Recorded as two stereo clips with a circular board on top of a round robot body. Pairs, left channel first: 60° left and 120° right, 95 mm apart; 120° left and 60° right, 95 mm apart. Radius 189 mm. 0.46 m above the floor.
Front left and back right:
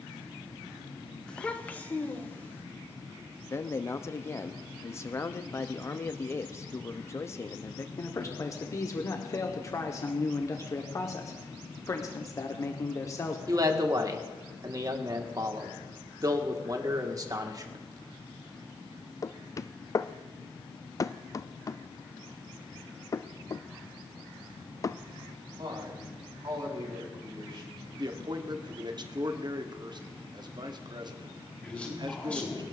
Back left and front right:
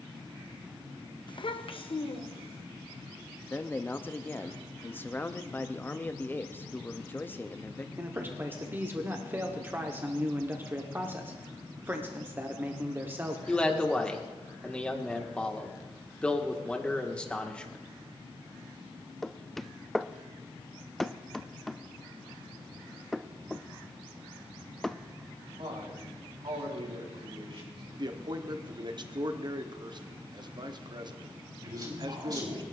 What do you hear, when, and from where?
1.3 s a child speaking: 140° left, 1.1 m; by 2.6 s 130° left, 2.5 m
3.5 s a man speaking: 75° left, 0.8 m
8.0 s a man speaking: 5° left, 1.3 m
13.5 s a man speaking: 165° right, 1.8 m
19.2 s knocking: 35° left, 0.6 m
25.6 s a man speaking: 85° right, 5 m
28.0 s a man speaking: 90° right, 1.2 m
31.6 s a man speaking: 15° right, 4.5 m